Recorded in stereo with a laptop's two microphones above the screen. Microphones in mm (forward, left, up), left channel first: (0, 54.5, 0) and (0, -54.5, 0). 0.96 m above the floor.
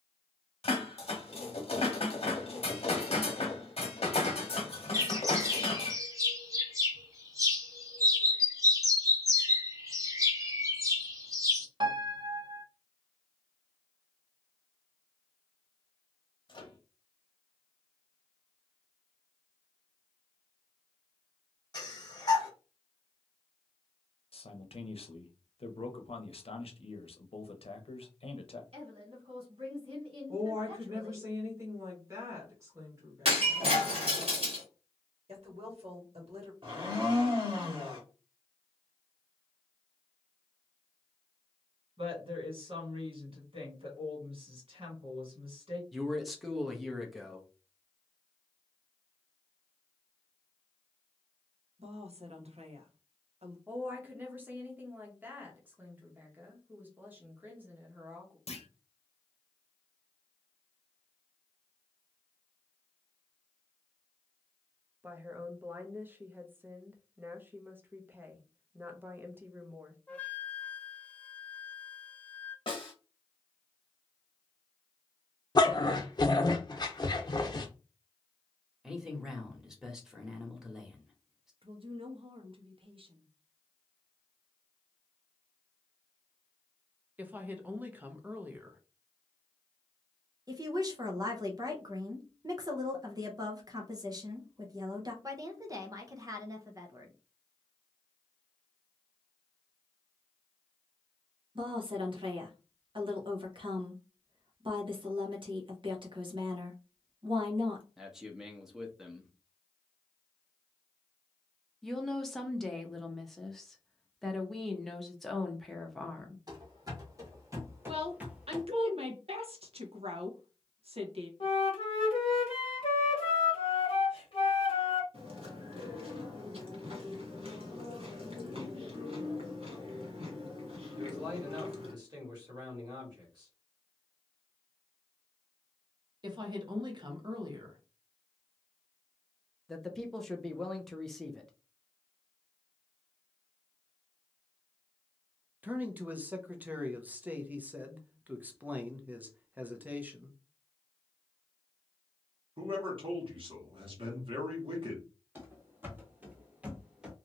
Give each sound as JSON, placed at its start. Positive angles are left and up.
{"t": 0.6, "sound": "dishes clattering", "side_deg": 65, "distance_m": 1.0}
{"t": 4.9, "sound": "a bird", "side_deg": -30, "distance_m": 1.1}
{"t": 11.8, "sound": "a piano", "side_deg": -45, "distance_m": 0.5}
{"t": 16.5, "sound": "a microwave", "side_deg": 45, "distance_m": 0.6}
{"t": 21.7, "sound": "breathing", "side_deg": 40, "distance_m": 1.1}
{"t": 24.3, "sound": "a man speaking", "side_deg": 65, "distance_m": 0.8}
{"t": 28.7, "sound": "a woman speaking", "side_deg": -65, "distance_m": 1.9}
{"t": 30.3, "sound": "a woman speaking", "side_deg": -25, "distance_m": 1.3}
{"t": 33.2, "sound": "breaking glass", "side_deg": -60, "distance_m": 1.4}
{"t": 35.3, "sound": "a woman speaking", "side_deg": -65, "distance_m": 1.7}
{"t": 36.6, "sound": "a blender", "side_deg": -50, "distance_m": 1.5}
{"t": 42.0, "sound": "a woman speaking", "side_deg": -60, "distance_m": 1.9}
{"t": 45.9, "sound": "a man speaking", "side_deg": 0, "distance_m": 0.7}
{"t": 51.8, "sound": "a woman speaking", "side_deg": -75, "distance_m": 0.8}
{"t": 53.7, "sound": "a woman speaking", "side_deg": -15, "distance_m": 0.9}
{"t": 58.5, "sound": "a clunk", "side_deg": 80, "distance_m": 0.7}
{"t": 65.0, "sound": "a woman speaking", "side_deg": -20, "distance_m": 0.6}
{"t": 70.1, "sound": "a flute", "side_deg": 15, "distance_m": 0.8}
{"t": 72.7, "sound": "a snare drum", "side_deg": 50, "distance_m": 1.1}
{"t": 75.5, "sound": "a dog barking", "side_deg": 40, "distance_m": 0.7}
{"t": 78.8, "sound": "a man speaking", "side_deg": -5, "distance_m": 1.1}
{"t": 81.6, "sound": "a woman speaking", "side_deg": -55, "distance_m": 0.9}
{"t": 87.2, "sound": "a woman speaking", "side_deg": -15, "distance_m": 0.6}
{"t": 90.5, "sound": "a woman speaking", "side_deg": -35, "distance_m": 0.8}
{"t": 95.2, "sound": "a woman speaking", "side_deg": -35, "distance_m": 0.7}
{"t": 101.5, "sound": "a woman speaking", "side_deg": -50, "distance_m": 0.9}
{"t": 108.0, "sound": "a man speaking", "side_deg": -5, "distance_m": 0.7}
{"t": 111.8, "sound": "a woman speaking", "side_deg": 0, "distance_m": 0.9}
{"t": 116.5, "sound": "running footsteps", "side_deg": -40, "distance_m": 1.6}
{"t": 117.9, "sound": "a woman speaking", "side_deg": -65, "distance_m": 0.9}
{"t": 121.4, "sound": "a flute", "side_deg": 60, "distance_m": 1.0}
{"t": 125.1, "sound": "chewing", "side_deg": -60, "distance_m": 1.9}
{"t": 130.9, "sound": "a man speaking", "side_deg": -40, "distance_m": 1.5}
{"t": 136.2, "sound": "a woman speaking", "side_deg": -45, "distance_m": 0.8}
{"t": 139.7, "sound": "a man speaking", "side_deg": 5, "distance_m": 0.5}
{"t": 145.6, "sound": "a man speaking", "side_deg": -15, "distance_m": 0.7}
{"t": 152.6, "sound": "a man speaking", "side_deg": -55, "distance_m": 1.4}
{"t": 155.3, "sound": "running footsteps", "side_deg": -20, "distance_m": 1.2}